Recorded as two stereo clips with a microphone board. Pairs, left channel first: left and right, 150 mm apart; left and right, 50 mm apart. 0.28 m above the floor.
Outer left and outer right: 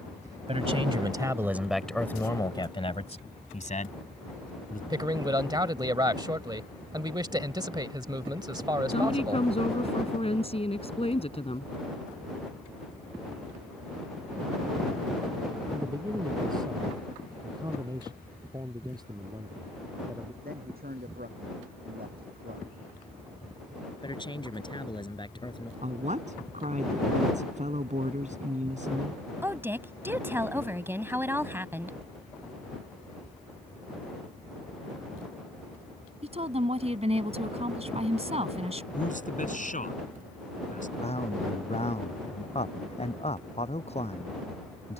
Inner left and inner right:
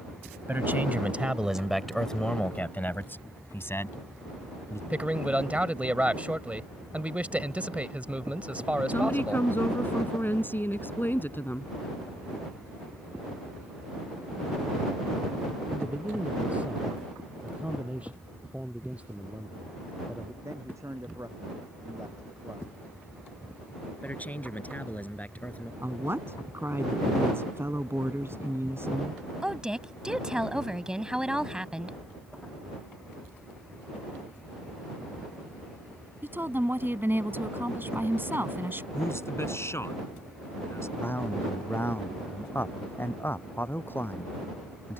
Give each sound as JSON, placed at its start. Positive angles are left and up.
{"t": 0.5, "sound": "a man speaking", "side_deg": -45}
{"t": 4.9, "sound": "a man speaking", "side_deg": -30}
{"t": 8.9, "sound": "a woman speaking", "side_deg": 40}
{"t": 15.7, "sound": "a man speaking", "side_deg": -25}
{"t": 20.4, "sound": "a man speaking", "side_deg": -85}
{"t": 24.0, "sound": "a man speaking", "side_deg": 30}
{"t": 25.8, "sound": "a woman speaking", "side_deg": -55}
{"t": 29.4, "sound": "a woman speaking", "side_deg": -15}
{"t": 36.2, "sound": "a woman speaking", "side_deg": -45}
{"t": 38.9, "sound": "a man speaking", "side_deg": 60}
{"t": 41.0, "sound": "a man speaking", "side_deg": 45}